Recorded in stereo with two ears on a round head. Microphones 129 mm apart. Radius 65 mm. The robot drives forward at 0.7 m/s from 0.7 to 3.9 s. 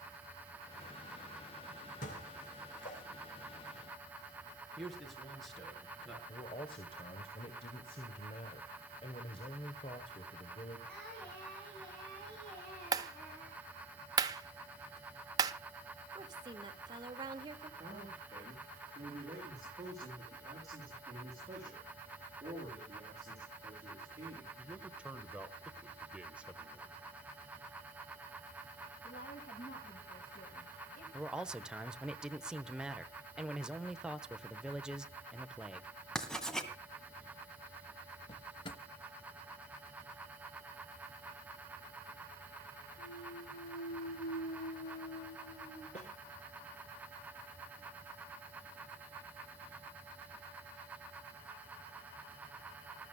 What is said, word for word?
Here's this one stone. There were also times when it didn't seem to matter, and when his only thoughts were for the village. I've seen that fellow around here before. When we wait his closing with the absence of his pleasure, or with the absence of pleasure's gain. He never turned about quickly to gain his heaven work. The ladder had not been forsworn. There were also times when it didn't seem to matter, and when his only thoughts were for the villages and the plague.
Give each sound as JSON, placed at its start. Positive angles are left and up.
{"t": 2.0, "sound": "dishes clattering", "side_deg": 60, "distance_m": 5.5}
{"t": 4.8, "sound": "a man speaking", "side_deg": 0, "distance_m": 6.0}
{"t": 6.3, "sound": "a man speaking", "side_deg": 40, "distance_m": 2.0}
{"t": 10.9, "sound": "singing", "side_deg": 10, "distance_m": 9.0}
{"t": 12.9, "sound": "a clap", "side_deg": -25, "distance_m": 0.9}
{"t": 16.1, "sound": "a woman speaking", "side_deg": -30, "distance_m": 1.7}
{"t": 17.8, "sound": "a man speaking", "side_deg": -25, "distance_m": 8.5}
{"t": 24.6, "sound": "a man speaking", "side_deg": -10, "distance_m": 1.7}
{"t": 29.0, "sound": "a woman speaking", "side_deg": 60, "distance_m": 3.0}
{"t": 31.1, "sound": "a man speaking", "side_deg": -5, "distance_m": 1.0}
{"t": 36.1, "sound": "writing", "side_deg": 5, "distance_m": 2.0}
{"t": 38.3, "sound": "a drawer", "side_deg": 35, "distance_m": 1.2}
{"t": 43.0, "sound": "a clunk", "side_deg": 50, "distance_m": 5.5}
{"t": 46.0, "sound": "a snare drum", "side_deg": 50, "distance_m": 5.0}